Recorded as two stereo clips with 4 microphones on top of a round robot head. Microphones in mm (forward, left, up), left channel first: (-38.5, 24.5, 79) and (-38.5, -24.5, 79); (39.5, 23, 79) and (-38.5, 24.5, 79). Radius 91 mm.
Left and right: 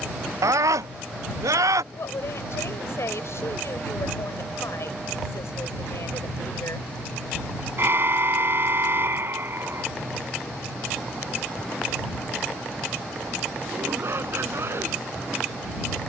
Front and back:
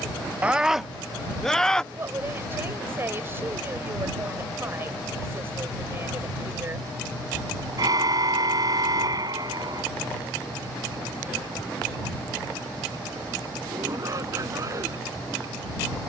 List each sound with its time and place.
0.4 s a scream: 105° right; by 1.8 s 85° right
1.9 s a woman speaking: 120° left
7.8 s a car horn: 130° right
13.7 s a shout: 125° right